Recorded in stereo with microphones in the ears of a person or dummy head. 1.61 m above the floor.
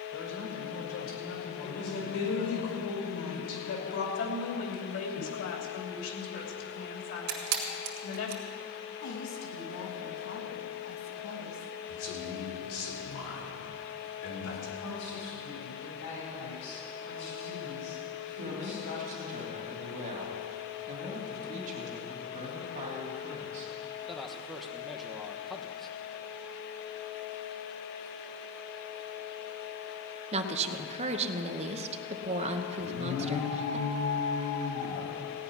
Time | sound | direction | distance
0.1 | a man speaking | 85° left | 5 m
1.6 | a woman speaking | 85° left | 5 m
4.2 | a woman speaking | 75° left (ahead or behind) | 3 m
7.3 | a camera shutter | 75° right (ahead or behind) | 1.6 m
9.0 | a woman speaking | 65° left (ahead or behind) | 2.5 m
11.9 | a man speaking | 85° left | 3.5 m
14.8 | a woman speaking | 80° left | 4.5 m
18.4 | a man speaking | 40° right (ahead or behind) | 2.5 m
24.1 | a man speaking | 5° left (ahead or behind) | 1.2 m
30.3 | a woman speaking | 35° right (ahead or behind) | 0.9 m
32.8 | an alarm | 75° left (ahead or behind) | 6 m